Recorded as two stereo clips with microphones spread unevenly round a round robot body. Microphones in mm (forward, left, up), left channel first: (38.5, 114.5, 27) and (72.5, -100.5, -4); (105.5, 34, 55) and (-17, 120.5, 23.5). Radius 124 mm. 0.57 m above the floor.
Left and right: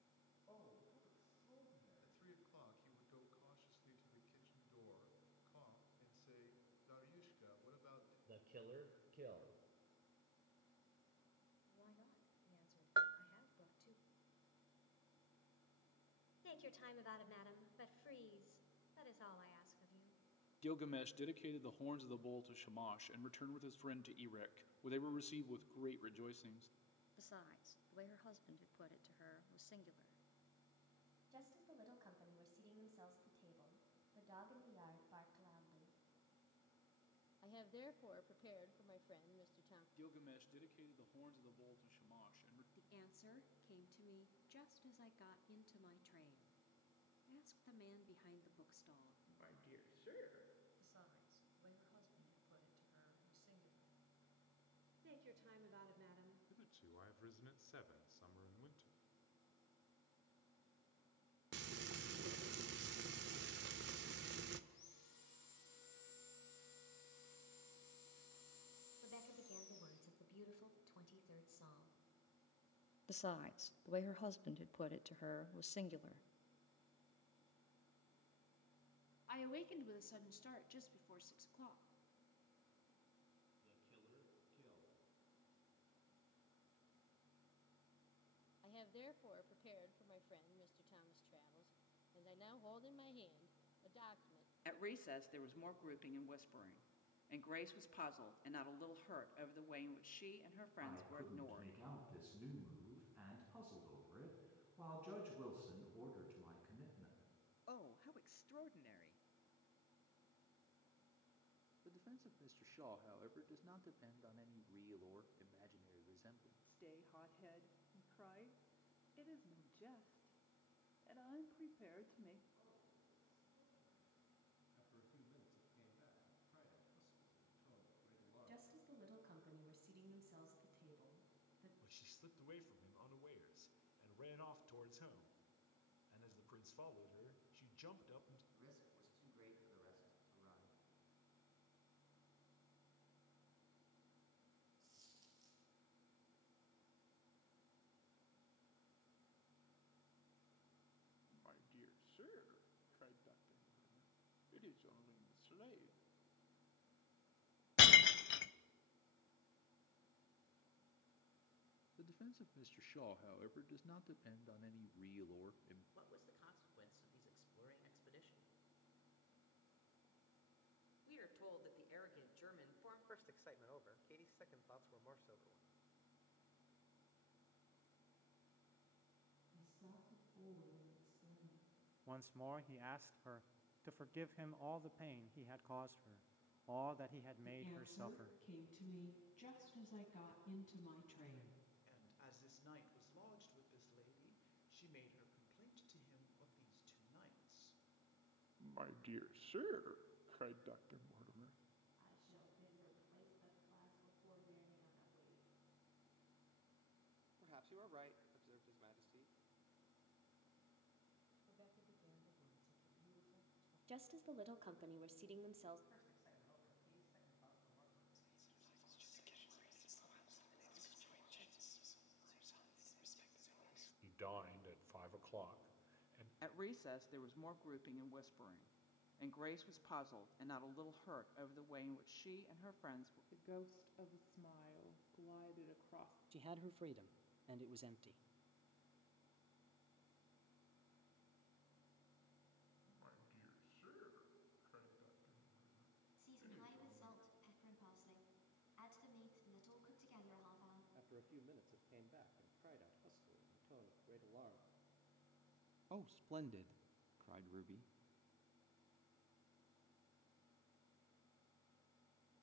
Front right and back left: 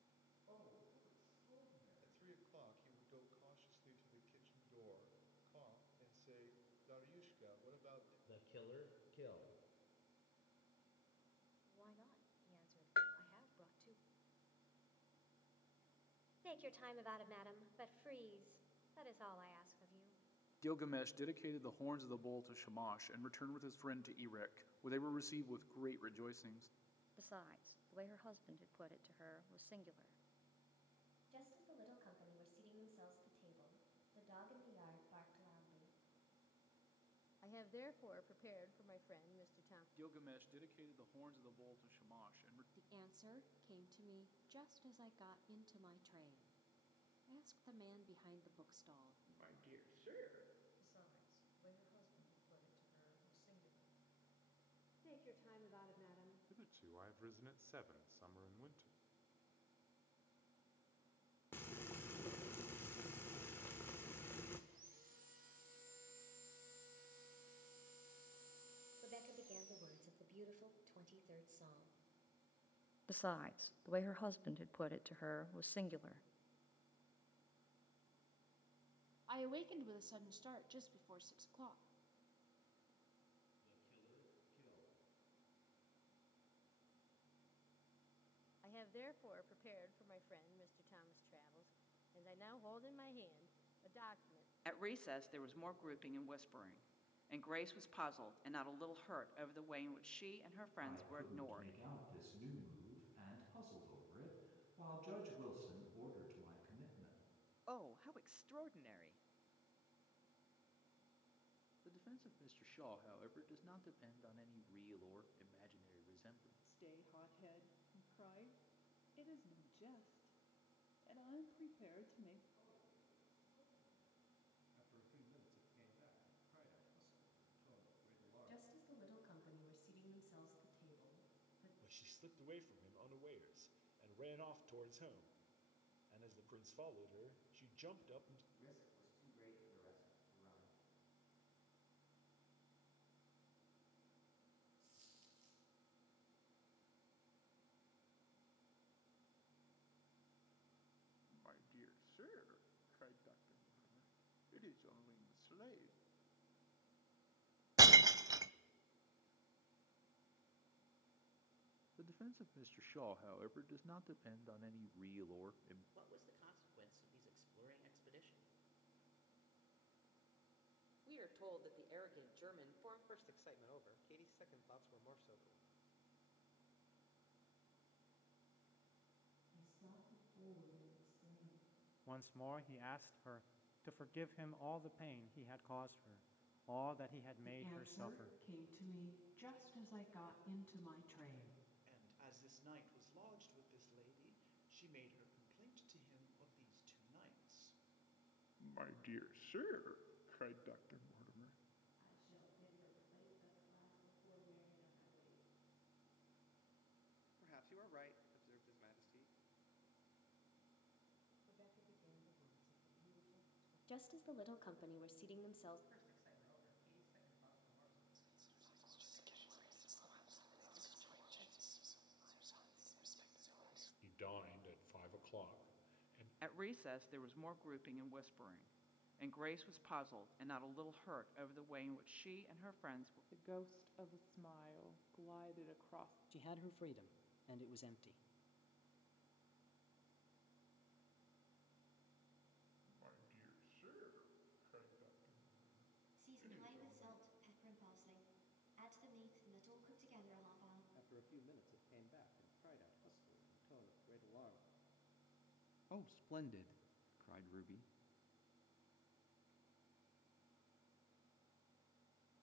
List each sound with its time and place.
0.5 s a man speaking: straight behind, 4 m
2.0 s a man speaking: 115° left, 3 m
8.3 s a man speaking: 35° right, 2.0 m
11.7 s a woman speaking: 50° left, 3 m
13.0 s a bell: 10° right, 0.6 m
16.4 s a woman speaking: 65° left, 2 m
20.6 s a man speaking: 40° left, 1.0 m
27.2 s a woman speaking: 80° left, 0.9 m
31.3 s a woman speaking: 155° right, 3.5 m
37.4 s a woman speaking: 40° left, 0.8 m
40.0 s a man speaking: 115° left, 1.3 m
42.8 s a woman speaking: 125° left, 1.4 m
49.2 s a man speaking: 155° left, 2.5 m
50.8 s a woman speaking: 75° right, 3.5 m
55.0 s a woman speaking: 115° right, 1.7 m
56.5 s a man speaking: 80° left, 1.4 m
61.5 s frying: 120° right, 1.0 m
64.7 s sawing: 120° left, 5.5 m
69.0 s a woman speaking: 125° left, 2.5 m
73.1 s a woman speaking: 55° left, 0.7 m
79.3 s a woman speaking: 140° left, 1.3 m
83.6 s a man speaking: 20° right, 6.5 m
88.6 s a woman speaking: 50° left, 0.8 m
94.7 s a woman speaking: 60° left, 1.4 m
100.8 s a man speaking: 165° right, 7.5 m
107.7 s a man speaking: 85° left, 0.8 m
111.8 s a man speaking: 135° right, 1.2 m
116.7 s a woman speaking: 10° left, 1.6 m
122.5 s a man speaking: 100° right, 9.5 m
124.7 s a man speaking: 145° left, 4.5 m
128.5 s a woman speaking: 35° right, 3.5 m
131.8 s a man speaking: 115° left, 1.8 m
138.5 s a man speaking: 110° right, 6.5 m
144.8 s a dropped coin: 155° right, 5.5 m
151.3 s a man speaking: 35° left, 1.2 m
157.8 s breaking glass: 75° left, 0.7 m
162.0 s a man speaking: 105° left, 0.6 m
165.9 s a man speaking: 140° left, 2.5 m
171.1 s a woman speaking: 95° left, 2.5 m
173.1 s a man speaking: 15° left, 1.7 m
179.5 s a woman speaking: 155° right, 6 m
182.1 s a man speaking: 120° right, 0.6 m
187.4 s a woman speaking: 45° left, 5 m
191.9 s a woman speaking: 145° left, 2.5 m
198.6 s a man speaking: 40° right, 1.0 m
202.0 s a woman speaking: 70° right, 5 m
207.4 s a man speaking: 35° right, 1.4 m
211.5 s a woman speaking: 155° right, 3 m
213.9 s a woman speaking: 85° right, 1.4 m
215.9 s a man speaking: straight behind, 5 m
218.2 s whispering: 150° left, 0.9 m
224.0 s a man speaking: 5° right, 2 m
226.4 s a woman speaking: 165° left, 0.7 m
233.3 s a woman speaking: 60° left, 1.2 m
236.3 s a man speaking: 75° right, 0.7 m
242.8 s a man speaking: 125° left, 4 m
246.2 s a woman speaking: 110° left, 5.5 m
250.9 s a man speaking: 55° right, 1.3 m
255.9 s a man speaking: 50° right, 0.8 m